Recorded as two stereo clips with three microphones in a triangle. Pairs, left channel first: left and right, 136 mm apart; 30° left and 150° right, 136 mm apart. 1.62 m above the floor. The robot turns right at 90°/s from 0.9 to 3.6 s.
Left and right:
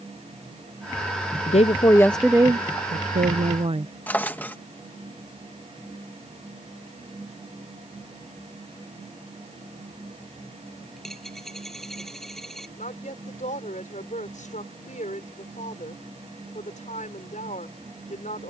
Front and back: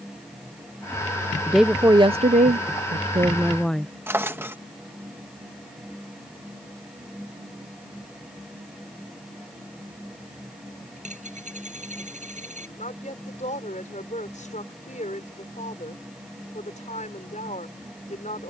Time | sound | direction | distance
1.5 | a woman speaking | 115° left | ?
4.1 | a drawer | 155° left | ?
11.0 | a dropped coin | straight behind | ?
12.8 | a woman speaking | 60° left | ?